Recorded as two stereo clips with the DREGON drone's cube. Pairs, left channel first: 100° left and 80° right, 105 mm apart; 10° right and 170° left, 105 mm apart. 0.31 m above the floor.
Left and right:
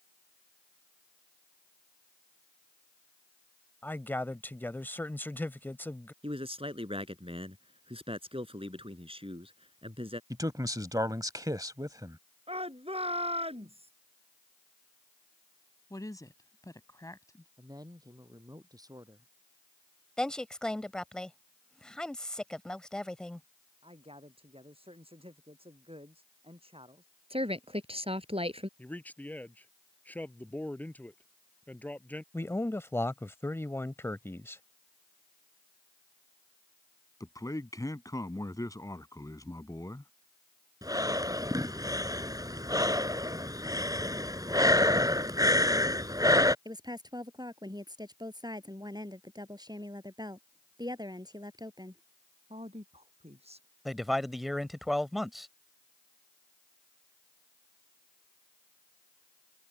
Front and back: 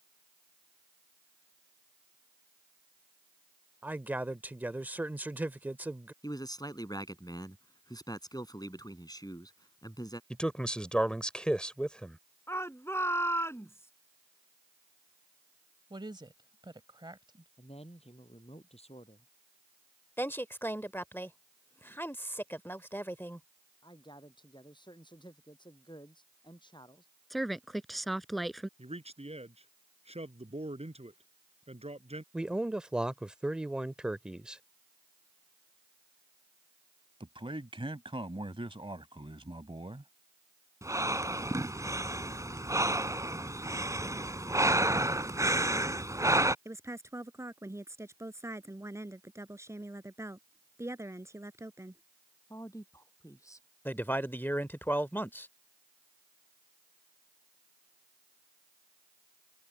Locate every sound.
3.8 s a man speaking: 125° left
6.2 s a man speaking: 60° right
10.3 s a man speaking: 85° right
12.5 s a shout: 75° right
15.9 s a woman speaking: 145° left
17.6 s a man speaking: 25° right
20.2 s a woman speaking: 30° left
23.8 s a man speaking: 55° right
27.3 s a woman speaking: 100° right
28.8 s a man speaking: 175° left
32.3 s a man speaking: 95° left
37.2 s a man speaking: 150° left
40.8 s breathing: 130° right
46.6 s a woman speaking: 125° right
52.5 s a woman speaking: 70° right
53.9 s a man speaking: 5° left